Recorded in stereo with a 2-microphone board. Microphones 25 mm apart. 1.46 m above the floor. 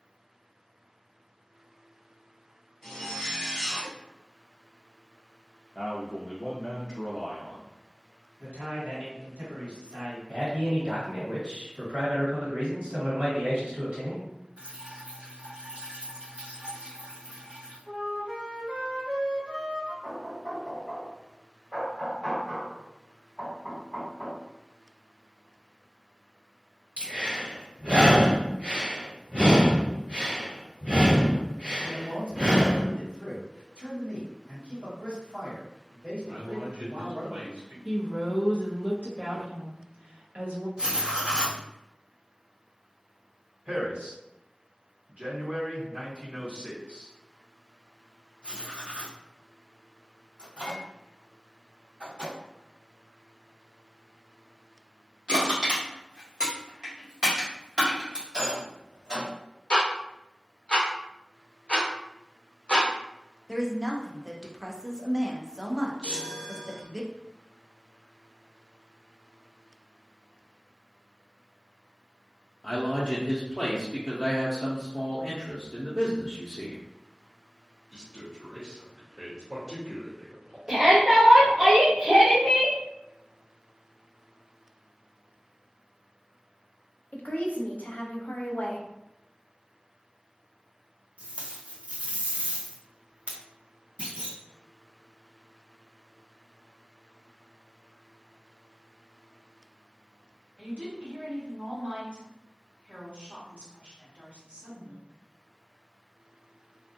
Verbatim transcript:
Now with only one man to rely on. The time that in contemporary society. Had he any document which, for private or public reasons, someone might be anxious to obtain? He rose and looked about him as well. Paris, January nineteen oh six. There is nothing that depresses a man so much as the conviction. I lodge in his place because I have some small interest in the business, you see. Mister Teresa depends particularly upon... Ten dollars? Are you kidding me? It grieves me to have you hurry away. You didn't hear anything all night? Harold shot this question at Darcy suddenly.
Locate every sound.
2.8 s a zipper: 20° left (ahead or behind), 0.7 m
5.8 s a man speaking: 30° left (ahead or behind), 0.6 m
8.4 s a man speaking: 50° right (ahead or behind), 1.7 m
10.3 s a man speaking: 50° right (ahead or behind), 1.8 m
14.6 s dripping: 55° right (ahead or behind), 1.3 m
17.9 s a flute: 50° right (ahead or behind), 0.6 m
20.0 s knocking: 45° right (ahead or behind), 1.7 m
27.0 s breathing: 55° right (ahead or behind), 1.5 m
31.8 s a man speaking: 40° right (ahead or behind), 1.5 m
36.3 s a man speaking: 55° right (ahead or behind), 1.7 m
37.9 s a woman speaking: 65° right (ahead or behind), 0.8 m
40.8 s writing: 25° right (ahead or behind), 1.0 m
43.6 s a man speaking: 60° right (ahead or behind), 1.5 m
48.4 s writing: 50° right (ahead or behind), 1.7 m
50.4 s a microwave: 40° right (ahead or behind), 1.6 m
55.3 s crushing: 30° right (ahead or behind), 1.4 m
58.3 s a rattle: 25° right (ahead or behind), 1.4 m
59.7 s ticking: 45° left (ahead or behind), 0.6 m
63.5 s a woman speaking: 20° right (ahead or behind), 0.5 m
66.0 s a chime: 40° left (ahead or behind), 0.6 m
72.6 s a man speaking: 20° left (ahead or behind), 0.5 m
77.9 s a man speaking: 20° right (ahead or behind), 1.0 m
80.7 s a shout: 30° right (ahead or behind), 0.5 m
87.1 s a woman speaking: 80° left, 0.6 m
91.2 s tape being pulled: 50° right (ahead or behind), 0.5 m
94.0 s a clunk: 60° right (ahead or behind), 1.6 m
100.6 s a woman speaking: 80° right, 1.5 m